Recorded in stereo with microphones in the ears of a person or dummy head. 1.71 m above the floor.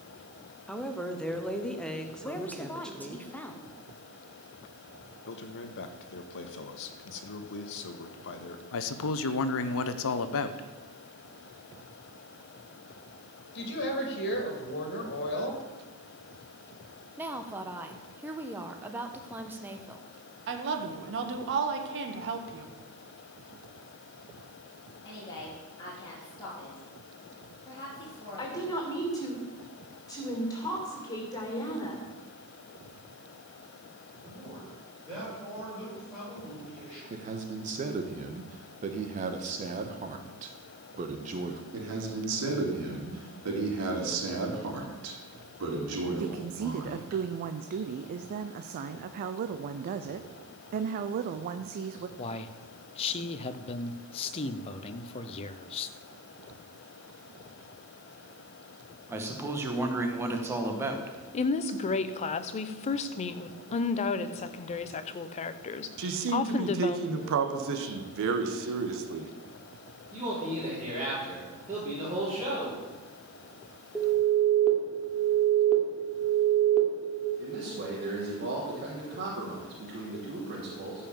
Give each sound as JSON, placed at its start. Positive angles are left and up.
{"t": 0.7, "sound": "a woman speaking", "side_deg": 5, "distance_m": 1.1}
{"t": 2.2, "sound": "a woman speaking", "side_deg": 10, "distance_m": 1.2}
{"t": 5.3, "sound": "a man speaking", "side_deg": 60, "distance_m": 1.4}
{"t": 8.7, "sound": "a man speaking", "side_deg": 65, "distance_m": 0.9}
{"t": 13.6, "sound": "a woman speaking", "side_deg": 60, "distance_m": 2.5}
{"t": 17.2, "sound": "a woman speaking", "side_deg": -10, "distance_m": 1.1}
{"t": 20.5, "sound": "a woman speaking", "side_deg": -65, "distance_m": 1.7}
{"t": 25.1, "sound": "a woman speaking", "side_deg": 25, "distance_m": 3.0}
{"t": 28.4, "sound": "a woman speaking", "side_deg": 20, "distance_m": 2.5}
{"t": 34.2, "sound": "a man speaking", "side_deg": -5, "distance_m": 6.5}
{"t": 37.1, "sound": "a man speaking", "side_deg": -40, "distance_m": 1.1}
{"t": 41.7, "sound": "a man speaking", "side_deg": -85, "distance_m": 3.0}
{"t": 46.2, "sound": "a woman speaking", "side_deg": -45, "distance_m": 0.6}
{"t": 52.2, "sound": "a man speaking", "side_deg": 30, "distance_m": 0.8}
{"t": 59.1, "sound": "a man speaking", "side_deg": -10, "distance_m": 1.1}
{"t": 61.3, "sound": "a woman speaking", "side_deg": 35, "distance_m": 0.6}
{"t": 66.0, "sound": "a man speaking", "side_deg": -70, "distance_m": 1.6}
{"t": 70.1, "sound": "a man speaking", "side_deg": -15, "distance_m": 4.0}
{"t": 74.0, "sound": "an alarm", "side_deg": 0, "distance_m": 2.5}
{"t": 77.4, "sound": "a man speaking", "side_deg": -55, "distance_m": 2.5}